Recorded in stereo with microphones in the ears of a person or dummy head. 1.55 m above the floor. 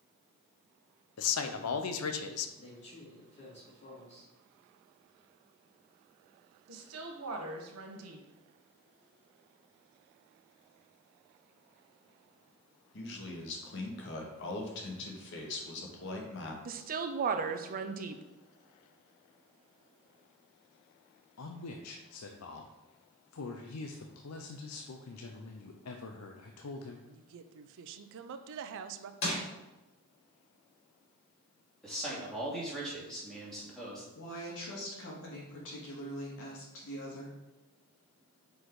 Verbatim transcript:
The sight of all these riches, the still waters run deep. Usually his clean-cut, olive-tinted face was a polite map. Distilled waters run deep. On which, said Bob, for he is the pleasantest spoken gentleman you ever heard, I told him, you get through fishing, come up to the house. The sight of all these riches made him suppose, why a trust company particularly, asked the other.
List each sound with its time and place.
1.2 s a man speaking: 80° left, 0.8 m
2.6 s a man speaking: 40° left (ahead or behind), 2.5 m
6.7 s a woman speaking: 80° right, 1.5 m
12.9 s a man speaking: 65° left (ahead or behind), 1.7 m
16.6 s a woman speaking: 45° right (ahead or behind), 0.6 m
21.4 s a man speaking: 80° left, 0.6 m
27.1 s a woman speaking: 65° right (ahead or behind), 0.6 m
29.2 s crushing: 60° left (ahead or behind), 4 m
31.8 s a man speaking: 5° left (ahead or behind), 2.5 m
34.1 s a woman speaking: 70° left (ahead or behind), 2.5 m